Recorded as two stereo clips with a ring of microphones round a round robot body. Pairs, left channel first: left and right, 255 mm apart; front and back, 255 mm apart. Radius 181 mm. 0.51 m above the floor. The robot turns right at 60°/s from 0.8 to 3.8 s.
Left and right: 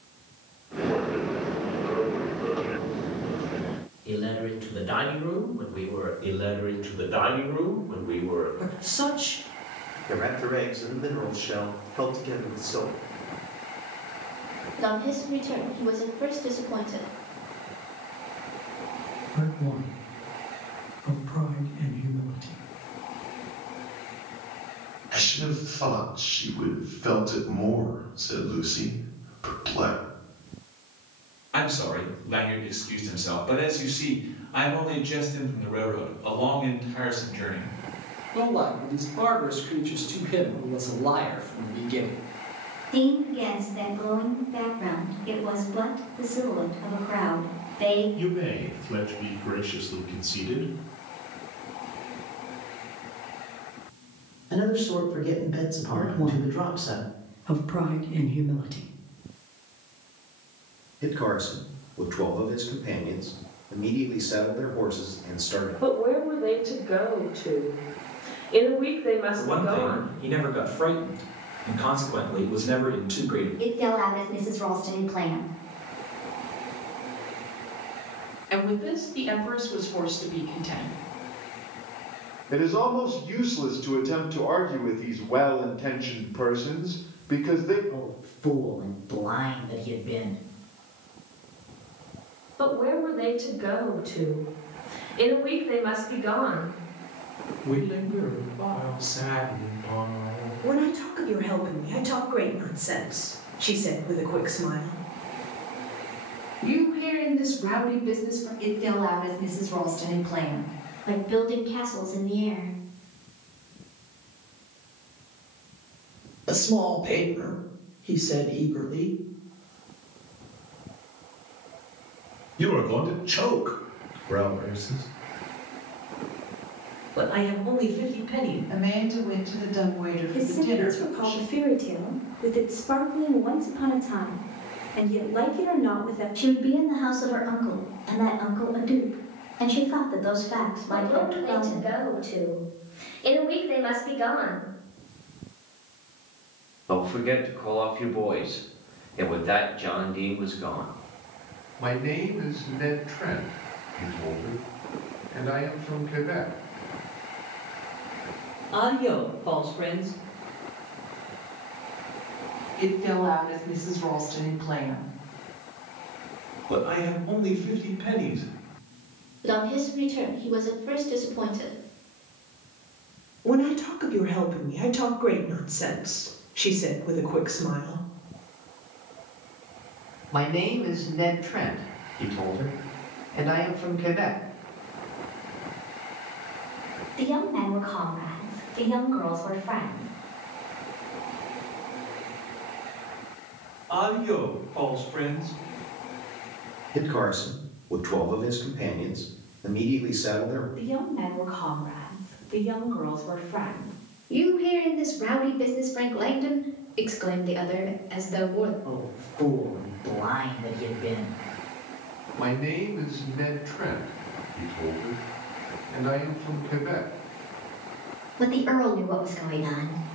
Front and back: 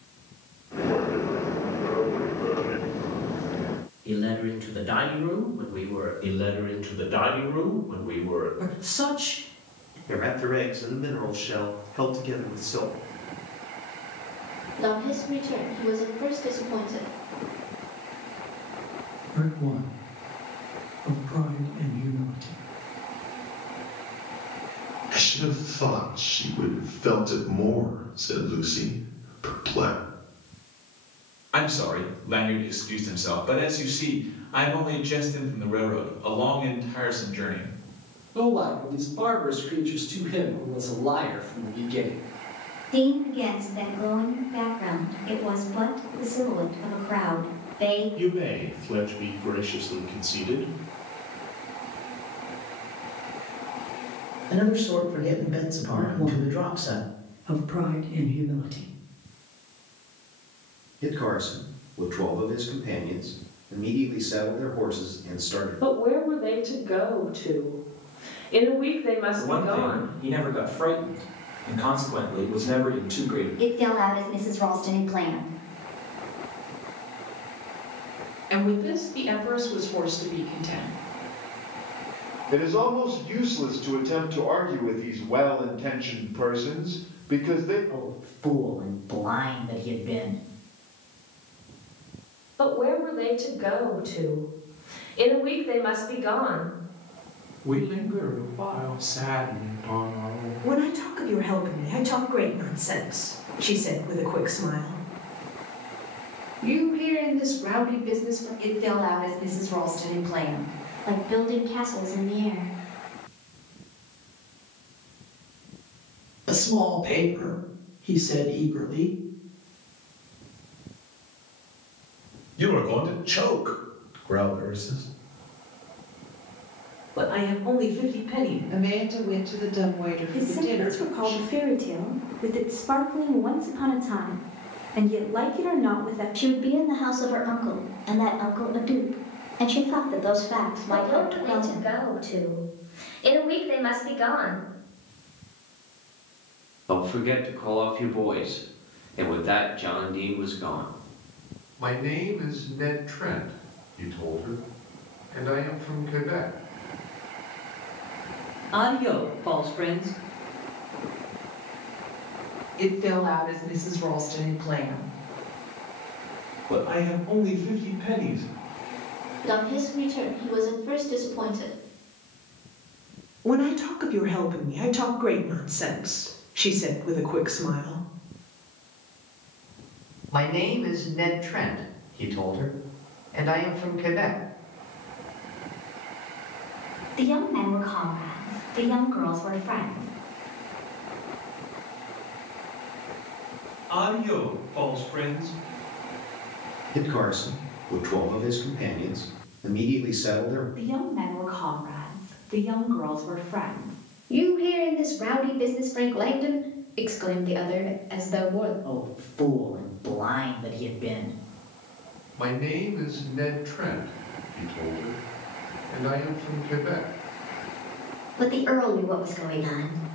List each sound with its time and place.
4.0 s a man speaking: 40° left, 1.6 m
6.2 s a man speaking: 25° right, 1.3 m
8.6 s a man speaking: 90° right, 0.6 m
10.1 s a man speaking: 25° right, 0.7 m
14.8 s a woman speaking: 145° right, 0.8 m
19.3 s a man speaking: 45° left, 1.8 m
25.1 s a man speaking: 15° right, 1.8 m
31.5 s a man speaking: 35° left, 1.8 m
38.4 s a man speaking: 120° right, 1.0 m
42.9 s a woman speaking: 55° right, 1.6 m
48.1 s a man speaking: 55° left, 1.9 m
54.5 s a man speaking: 45° left, 1.7 m
55.9 s a man speaking: 145° left, 0.7 m
61.0 s a man speaking: 135° right, 0.7 m
65.8 s a woman speaking: 5° left, 0.7 m
69.4 s a man speaking: 70° right, 0.8 m
73.6 s a woman speaking: 15° left, 1.1 m
78.5 s a woman speaking: 35° left, 1.8 m
82.5 s a man speaking: 145° left, 0.7 m
87.9 s a man speaking: 100° left, 1.4 m
92.6 s a woman speaking: straight ahead, 1.8 m
97.6 s a woman speaking: 95° left, 0.8 m
100.6 s a woman speaking: 70° right, 1.1 m
106.6 s a woman speaking: 145° left, 1.2 m
108.6 s a woman speaking: 15° right, 1.9 m
111.1 s a woman speaking: 110° left, 1.6 m
116.5 s a woman speaking: 5° right, 1.4 m
122.6 s a man speaking: 10° left, 1.7 m
127.2 s a man speaking: 80° right, 1.1 m
128.7 s a woman speaking: 155° right, 1.0 m
130.3 s a woman speaking: 100° left, 0.7 m
136.3 s a woman speaking: 60° left, 1.0 m
140.9 s a woman speaking: 5° right, 1.1 m
146.9 s a man speaking: 40° left, 0.7 m
151.8 s a man speaking: 5° right, 1.8 m
158.7 s a man speaking: 75° left, 0.7 m
162.8 s a woman speaking: 45° left, 1.9 m
166.7 s a man speaking: 105° right, 0.9 m
169.4 s a woman speaking: 65° right, 0.8 m
173.4 s a woman speaking: 95° left, 0.7 m
180.3 s a man speaking: 20° right, 1.8 m
187.2 s a woman speaking: 10° right, 1.7 m
193.9 s a man speaking: 10° right, 1.8 m
196.9 s a man speaking: 25° right, 0.7 m
200.8 s a woman speaking: 105° left, 0.7 m
204.3 s a woman speaking: 75° left, 0.9 m
208.8 s a man speaking: 65° left, 1.1 m
212.4 s a man speaking: 50° left, 1.9 m
218.4 s a woman speaking: straight ahead, 1.5 m